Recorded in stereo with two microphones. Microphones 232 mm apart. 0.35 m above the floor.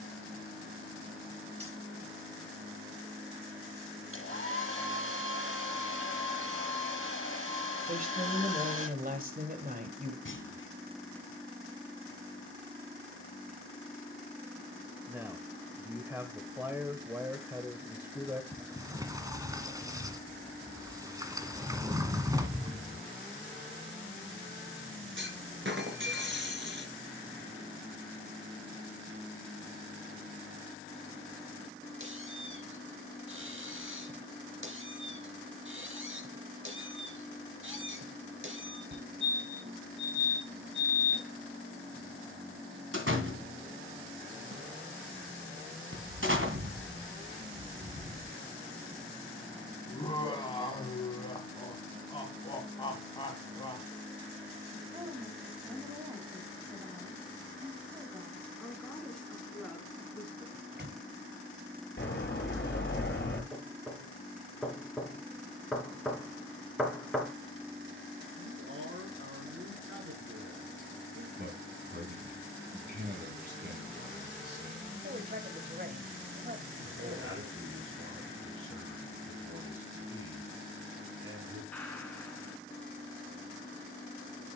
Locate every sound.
1.6 s keys jangling: 30° right (ahead or behind), 4 m
4.1 s a hair dryer: 80° right, 8 m
7.9 s a woman speaking: 40° right (ahead or behind), 2 m
10.2 s a clunk: 60° left (ahead or behind), 0.8 m
15.1 s a man speaking: 10° right (ahead or behind), 1.2 m
18.5 s a sliding door: 15° right (ahead or behind), 1.5 m
25.2 s a clunk: 55° right (ahead or behind), 1.5 m
32.0 s a squeak: 65° right (ahead or behind), 2.5 m
38.9 s a fire alarm: 50° right (ahead or behind), 3 m
42.9 s a door slam: 65° right (ahead or behind), 2 m
49.9 s laughter: 25° left (ahead or behind), 2 m
54.7 s a woman speaking: 20° right (ahead or behind), 3 m
58.6 s a woman speaking: 5° left (ahead or behind), 4 m
60.5 s a microwave: 50° right (ahead or behind), 1.5 m
62.0 s a door slam: 50° left (ahead or behind), 4 m
63.5 s knocking: centre (ahead or behind), 3 m
68.4 s a man speaking: 70° right (ahead or behind), 5.5 m
71.4 s a man speaking: 50° right (ahead or behind), 3 m
74.9 s a man speaking: 45° right (ahead or behind), 2 m
76.8 s a man speaking: 75° right (ahead or behind), 6 m
81.7 s a gunshot: 5° left (ahead or behind), 2.5 m